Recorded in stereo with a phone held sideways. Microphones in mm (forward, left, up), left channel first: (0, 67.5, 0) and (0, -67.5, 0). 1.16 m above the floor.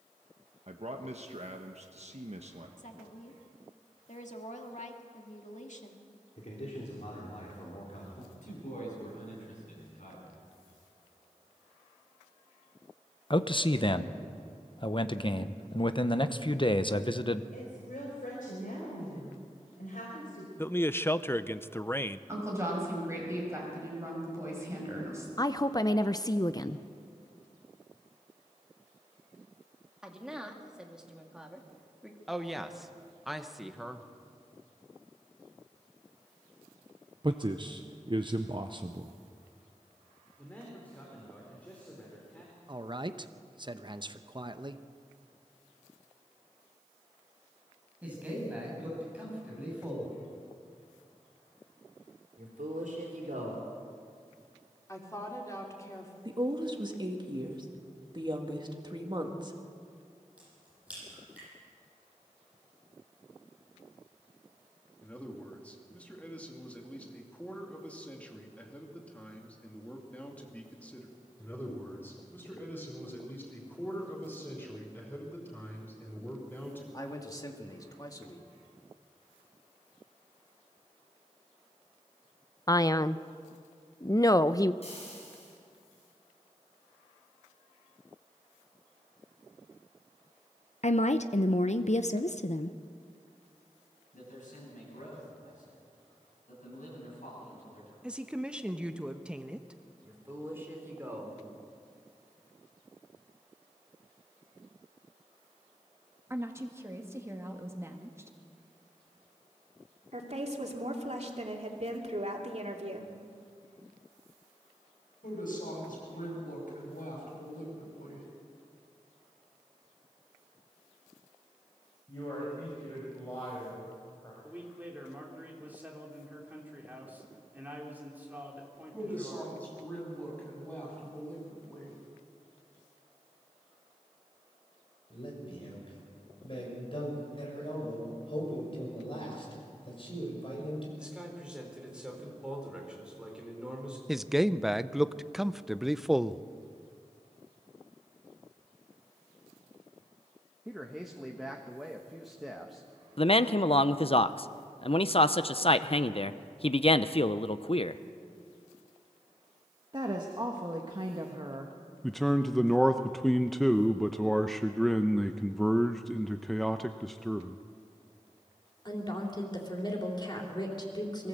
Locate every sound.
0.7 s a man speaking: 55° right (ahead or behind), 1.1 m
2.8 s a woman speaking: 65° left (ahead or behind), 2.0 m
6.4 s a man speaking: 55° left (ahead or behind), 3.5 m
8.3 s a man speaking: 65° left (ahead or behind), 9 m
13.3 s a man speaking: 35° left (ahead or behind), 0.8 m
17.5 s a woman speaking: 90° left, 4.5 m
20.6 s a man speaking: 15° left (ahead or behind), 0.6 m
22.3 s a woman speaking: 20° right (ahead or behind), 5 m
25.4 s a woman speaking: 30° left (ahead or behind), 0.5 m
30.0 s a woman speaking: 5° right (ahead or behind), 2 m
32.3 s a woman speaking: centre (ahead or behind), 1.2 m
37.2 s a man speaking: 35° right (ahead or behind), 0.7 m
40.4 s a man speaking: 10° left (ahead or behind), 3.5 m
42.7 s a man speaking: 35° right (ahead or behind), 0.7 m
48.0 s a man speaking: 10° right (ahead or behind), 7.5 m
52.4 s a man speaking: 75° right (ahead or behind), 4 m
54.9 s a woman speaking: 25° left (ahead or behind), 3.5 m
56.2 s a woman speaking: 35° right (ahead or behind), 2 m
60.4 s a crack: 10° right (ahead or behind), 10 m
65.0 s a man speaking: 10° left (ahead or behind), 2.5 m
71.4 s a man speaking: 10° left (ahead or behind), 3.5 m
76.9 s a man speaking: 25° left (ahead or behind), 2 m
82.7 s a man speaking: 25° left (ahead or behind), 0.5 m
84.8 s frying: 50° left (ahead or behind), 6 m
90.8 s a woman speaking: 55° left (ahead or behind), 0.7 m
94.1 s a man speaking: 65° left (ahead or behind), 10 m
98.0 s a woman speaking: 5° right (ahead or behind), 0.8 m
100.0 s a man speaking: 15° right (ahead or behind), 4 m
106.3 s a woman speaking: 20° right (ahead or behind), 1.6 m
110.1 s a woman speaking: 55° right (ahead or behind), 2.5 m
115.2 s a woman speaking: 90° left, 6.5 m
122.1 s a man speaking: 25° left (ahead or behind), 5 m
124.4 s a man speaking: 15° right (ahead or behind), 3.5 m
128.9 s a woman speaking: 10° left (ahead or behind), 7.5 m
135.1 s a man speaking: 40° left (ahead or behind), 6.5 m
141.0 s a man speaking: 5° right (ahead or behind), 4.5 m
144.1 s a man speaking: 5° right (ahead or behind), 0.5 m
150.7 s a man speaking: centre (ahead or behind), 1.3 m
153.2 s a man speaking: 45° left (ahead or behind), 0.6 m
159.9 s a woman speaking: 30° right (ahead or behind), 1.5 m
162.0 s a man speaking: centre (ahead or behind), 0.5 m
168.8 s a woman speaking: 35° left (ahead or behind), 3.5 m